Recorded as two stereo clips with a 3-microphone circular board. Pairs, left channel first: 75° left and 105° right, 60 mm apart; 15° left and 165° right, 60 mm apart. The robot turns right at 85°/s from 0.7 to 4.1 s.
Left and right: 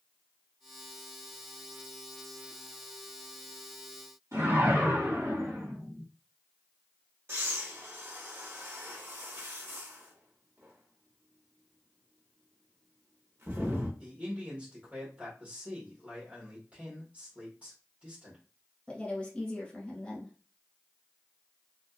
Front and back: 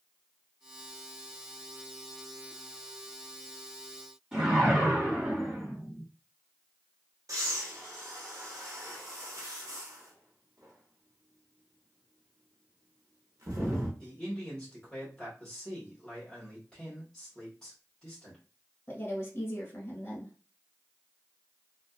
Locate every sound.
4.3 s a whoosh: 95° right, 1.6 m
7.3 s breathing: 150° right, 0.9 m
14.0 s a man speaking: 55° right, 1.1 m
18.9 s a woman speaking: 10° left, 1.2 m